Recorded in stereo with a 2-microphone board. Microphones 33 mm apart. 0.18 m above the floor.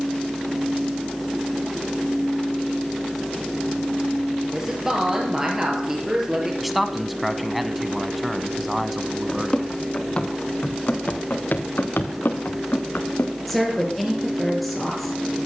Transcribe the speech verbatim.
Missus Bond, my housekeeper, is looking... He stopped in his crouching attitude when I turned, his eyes a little averted. Serve with any preferred sauce.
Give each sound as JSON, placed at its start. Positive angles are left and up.
{"t": 4.5, "sound": "a woman speaking", "side_deg": -20, "distance_m": 4.0}
{"t": 6.6, "sound": "a man speaking", "side_deg": -5, "distance_m": 1.2}
{"t": 9.3, "sound": "running footsteps", "side_deg": 20, "distance_m": 3.0}
{"t": 13.5, "sound": "a woman speaking", "side_deg": 0, "distance_m": 3.5}